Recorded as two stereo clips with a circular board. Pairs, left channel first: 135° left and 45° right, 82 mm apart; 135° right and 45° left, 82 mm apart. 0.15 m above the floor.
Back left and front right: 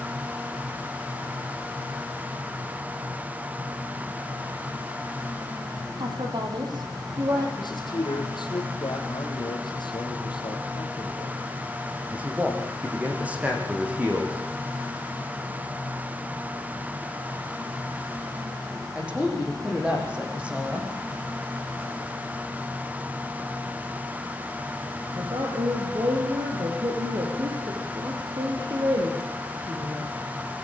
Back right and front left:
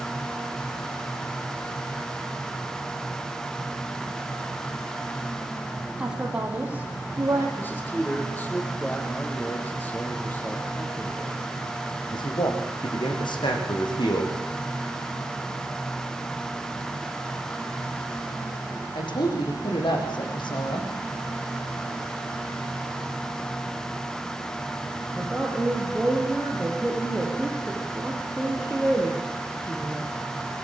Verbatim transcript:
After bottles, you want This is Peter. Switch back nine volts to slowly restart the alternator. As you walk, you begin to scan for your field. I told you to put it up, said Casella. I thought it was way here they put you a gift of black things to raise, Peter.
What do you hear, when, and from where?
6.0 s a woman speaking: 35° right, 5.5 m; by 7.5 s 15° right, 5.5 m
7.6 s a man speaking: 155° left, 4.5 m
12.1 s a man speaking: 115° right, 6.5 m
18.9 s a woman speaking: 120° right, 8 m
25.2 s a woman speaking: 45° right, 5.5 m